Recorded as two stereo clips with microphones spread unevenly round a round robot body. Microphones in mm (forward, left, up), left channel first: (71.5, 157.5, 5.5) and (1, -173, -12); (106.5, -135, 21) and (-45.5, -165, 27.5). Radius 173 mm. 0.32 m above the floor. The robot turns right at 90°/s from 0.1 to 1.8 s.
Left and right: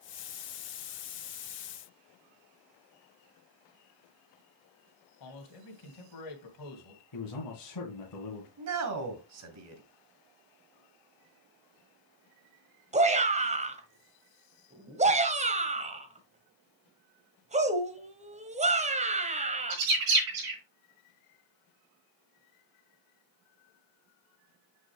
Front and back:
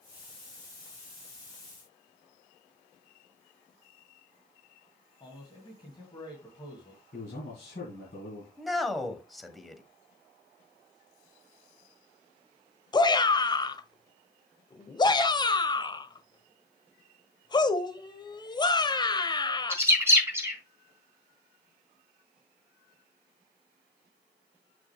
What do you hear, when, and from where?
5.2 s a man speaking: 75° left, 2 m
7.1 s a man speaking: 60° left, 2.5 m
8.6 s a man speaking: 75° right, 1.7 m
12.9 s a shout: 40° right, 1.4 m
19.7 s a bird: 95° right, 3 m